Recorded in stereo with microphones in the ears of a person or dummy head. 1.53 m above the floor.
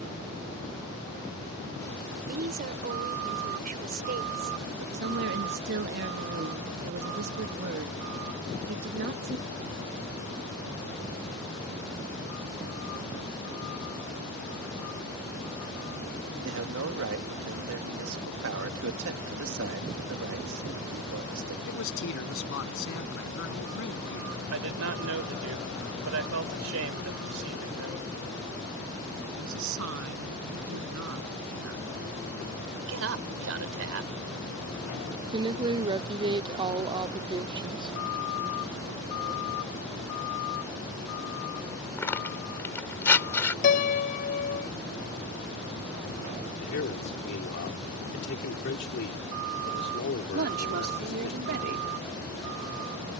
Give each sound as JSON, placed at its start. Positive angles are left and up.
{"t": 2.2, "sound": "a woman speaking", "side_deg": -50}
{"t": 4.9, "sound": "a woman speaking", "side_deg": -60}
{"t": 16.4, "sound": "a man speaking", "side_deg": -75}
{"t": 21.6, "sound": "a man speaking", "side_deg": 75}
{"t": 24.5, "sound": "a man speaking", "side_deg": -85}
{"t": 29.4, "sound": "a woman speaking", "side_deg": -75}
{"t": 32.9, "sound": "a man speaking", "side_deg": -80}
{"t": 35.3, "sound": "a woman speaking", "side_deg": -25}
{"t": 42.0, "sound": "tearing paper", "side_deg": 15}
{"t": 43.6, "sound": "a piano", "side_deg": 45}
{"t": 46.6, "sound": "a man speaking", "side_deg": 60}
{"t": 50.3, "sound": "a woman speaking", "side_deg": -55}